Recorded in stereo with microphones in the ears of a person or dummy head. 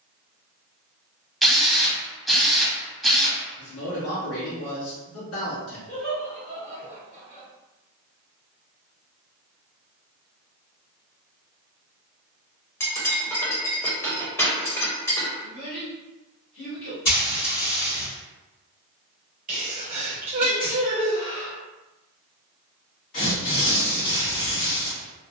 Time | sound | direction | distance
1.4 | a drill | 5° right (ahead or behind) | 0.8 m
3.6 | a man speaking | 65° left (ahead or behind) | 1.0 m
5.9 | laughter | 30° left (ahead or behind) | 0.9 m
12.8 | cutlery clinking | 15° left (ahead or behind) | 0.8 m
15.4 | a child speaking | 65° left (ahead or behind) | 1.4 m
17.1 | frying | 25° left (ahead or behind) | 1.2 m
19.5 | a sneeze | 40° right (ahead or behind) | 1.0 m
23.1 | tearing paper | 50° left (ahead or behind) | 1.8 m